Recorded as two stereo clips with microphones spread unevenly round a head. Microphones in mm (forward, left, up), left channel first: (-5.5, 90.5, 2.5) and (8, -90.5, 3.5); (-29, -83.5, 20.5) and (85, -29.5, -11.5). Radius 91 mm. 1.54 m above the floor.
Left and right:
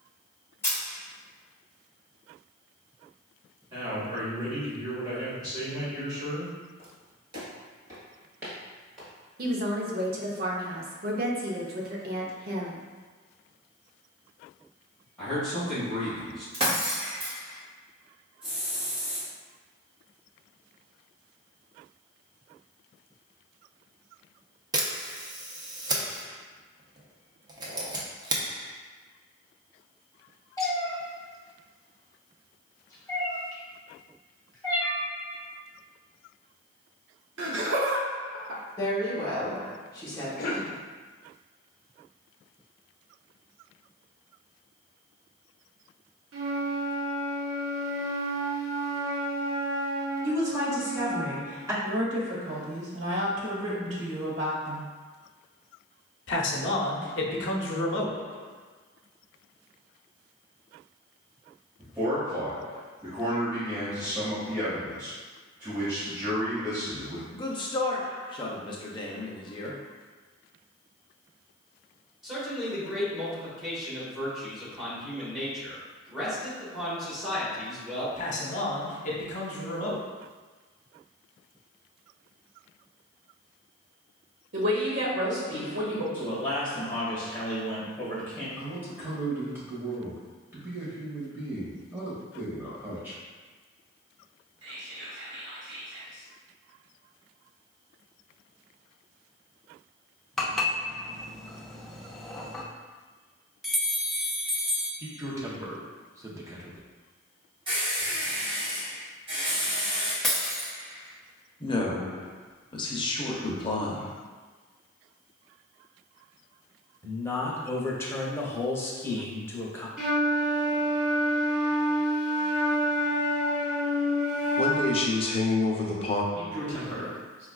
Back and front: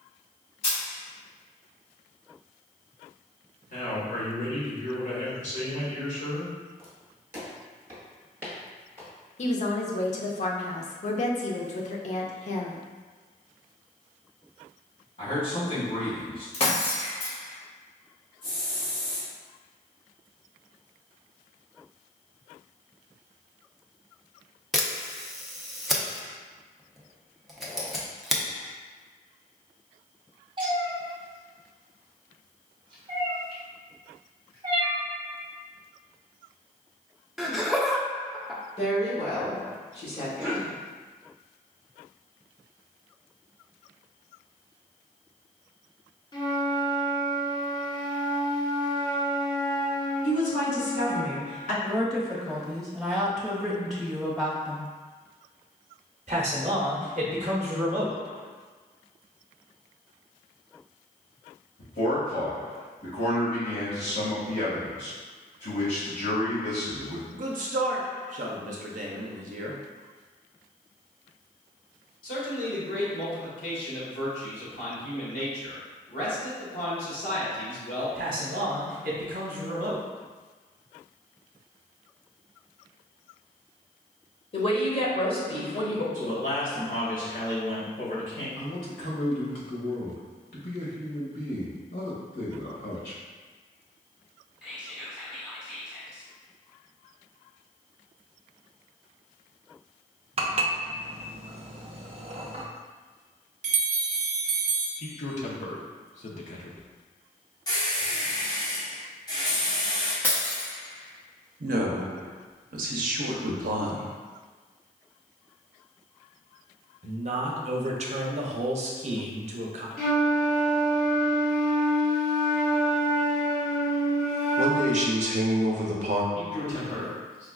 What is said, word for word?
Now, are you ready to hear what I have to say, my dear sir? He was on his way to the farmhouse where Betsy lived with her Aunt Hannah. I heard something breathing. Very well, she said. He was my discovery, and your difficulties, and I ought to have written to you about them. Passing on, it becomes remote. Four o'clock, the coroner began to sum up the evidence, to which the jury listened with good start, shouted Mister Damon in his ear. Certainly the great multiplication of virtues upon human nature resteth upon societies well passing on, it becomes remote. The way you get roast beef, what you hope to at last in August, Hallie went over to camp. I want to come out into the world, to be a human being, not a thing in a hutch. Keep your temper, said the kettle. No, was his short reply. Not overturn the whole scheme to a cop. One day she was hanging over the pond. Keep your temper,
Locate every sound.
0.6 s a camera shutter: 170° left, 1.7 m
3.7 s a man speaking: 155° right, 1.8 m
6.8 s footsteps: 55° right, 1.9 m; by 9.1 s 115° left, 1.5 m
9.4 s a woman speaking: 125° right, 0.7 m
15.2 s a man speaking: straight behind, 1.7 m
16.5 s breaking glass: 145° right, 1.6 m
18.4 s a hiss: 165° right, 1.2 m
24.7 s a camera shutter: 105° right, 0.6 m
30.6 s a cat meowing: 50° left, 0.7 m
37.4 s laughter: 65° right, 0.6 m
38.8 s a woman speaking: 165° left, 1.3 m
40.4 s a cough: 120° left, 0.7 m
46.3 s a flute: 100° right, 0.7 m
50.2 s a woman speaking: 160° right, 1.8 m
51.8 s a woman speaking: 65° right, 1.1 m
56.3 s a man speaking: 70° left, 0.7 m
61.8 s a man speaking: 160° right, 1.5 m
67.3 s a man speaking: 35° left, 0.6 m
72.2 s a man speaking: 175° right, 1.4 m
78.2 s a man speaking: 45° left, 0.8 m
84.5 s a woman speaking: 115° right, 1.2 m
86.1 s a man speaking: 175° left, 1.6 m
88.6 s a man speaking: 165° right, 1.2 m
94.6 s whispering: 60° right, 1.2 m
100.4 s dishes clattering: 5° left, 0.6 m
103.6 s a bell: straight ahead, 0.6 m
105.0 s a man speaking: 160° right, 0.7 m
107.7 s a squeak: 140° right, 1.2 m
110.2 s breaking glass: straight behind, 0.8 m
111.6 s a woman speaking: 30° left, 0.6 m
117.0 s a man speaking: 20° left, 0.6 m
120.0 s a flute: 160° right, 1.4 m
124.6 s a man speaking: 35° left, 0.5 m
126.3 s a man speaking: 165° left, 2.0 m